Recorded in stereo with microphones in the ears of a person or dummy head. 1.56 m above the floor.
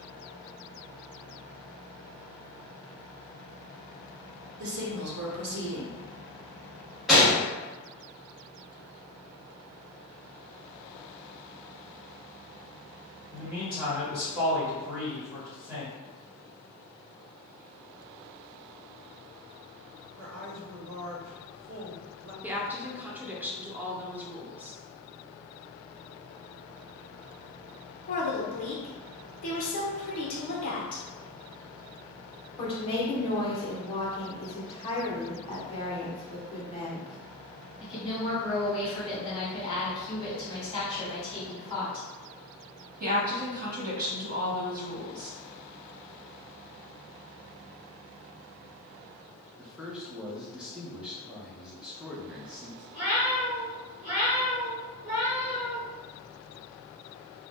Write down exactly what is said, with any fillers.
The signals were proceeding. In the meantime, it was folly to grieve or to think. Her eyes were large, full, but he acted in contradiction to all those rules. Poor little Bleak. They were so pretty to look at. For to make a noise in walking is entirely at variance with good manners. I could no more grow away from it than I could add a cubit to my stature by taking thought. He acted in contradiction to all those rules. The first was distinguished by his extraordinary seat.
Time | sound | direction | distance
4.6 | a woman speaking | 85° right | 1.1 m
7.1 | a gunshot | 5° left (ahead or behind) | 0.7 m
13.3 | a man speaking | 10° right (ahead or behind) | 1.5 m
20.2 | a woman speaking | 65° right (ahead or behind) | 1.0 m
22.4 | a woman speaking | 10° right (ahead or behind) | 0.6 m
28.1 | a woman speaking | 45° left (ahead or behind) | 0.8 m
32.6 | a woman speaking | 30° left (ahead or behind) | 1.0 m
37.8 | a woman speaking | 30° left (ahead or behind) | 1.3 m
43.0 | a woman speaking | 45° right (ahead or behind) | 1.0 m
49.6 | a man speaking | centre (ahead or behind) | 0.6 m
52.9 | a cat meowing | 45° right (ahead or behind) | 1.1 m